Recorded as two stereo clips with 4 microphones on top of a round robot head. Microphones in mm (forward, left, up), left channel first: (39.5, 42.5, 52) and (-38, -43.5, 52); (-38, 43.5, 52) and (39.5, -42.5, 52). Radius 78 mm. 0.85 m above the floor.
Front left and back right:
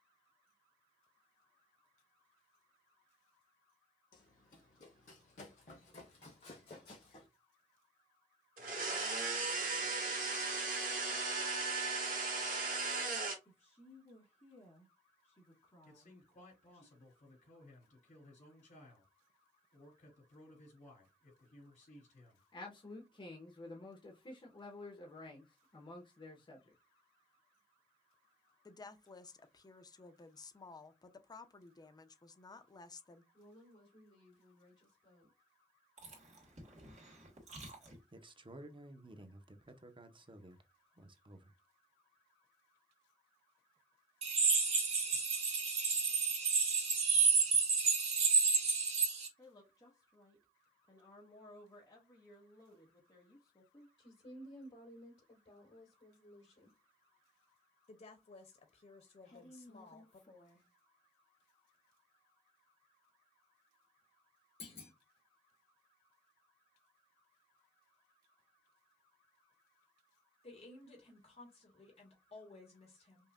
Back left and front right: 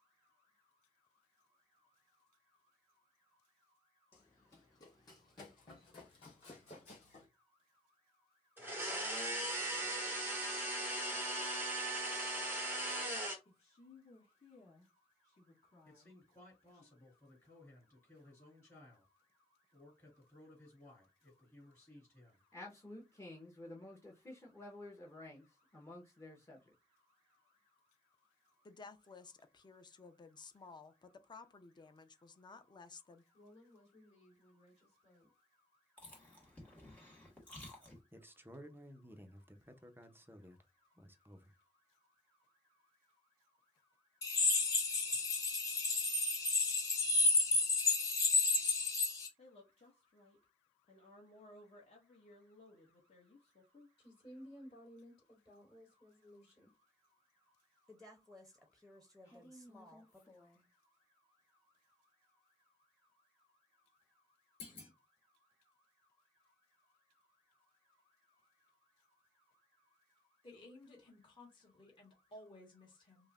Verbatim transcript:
It seemed quite possible for the Kohen to kill his own child or cut the throat of his wife if the humor seized him. Absolute kings were the most efficient levelers of ranks amongst their subjects. The death list appears to have been small, but the property damage was not less than... Woman was relieved when Rachel spoke. The extraordinary meeting of the Petrograd Soviet was over. They look just right, and are moreover every year loaded with their useful fruit. She seemed the embodiment of dauntless resolution. The death list appears to have Heading been small, but four. They aimed at him constantly and always missed him.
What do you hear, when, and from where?
4.1 s running footsteps: 60° left, 2.5 m; by 7.3 s 100° left, 2.5 m
8.6 s a blender: 120° right, 1.0 m
13.4 s a woman speaking: 110° left, 2 m
15.8 s a man speaking: 70° left, 3 m
22.5 s a man speaking: 75° left, 0.9 m
28.6 s a woman speaking: 95° left, 0.6 m
33.3 s a woman speaking: 100° left, 2.5 m
36.0 s chewing: 150° right, 1.7 m
38.1 s a man speaking: 115° right, 0.6 m
44.2 s a drill: 165° right, 1.1 m
49.4 s a woman speaking: 105° left, 1.1 m
54.0 s a woman speaking: 90° left, 3 m
57.9 s a woman speaking: 45° left, 0.7 m
59.2 s a woman speaking: 70° left, 1.8 m
64.6 s a clunk: 90° left, 2.5 m
70.4 s a woman speaking: 85° left, 1.3 m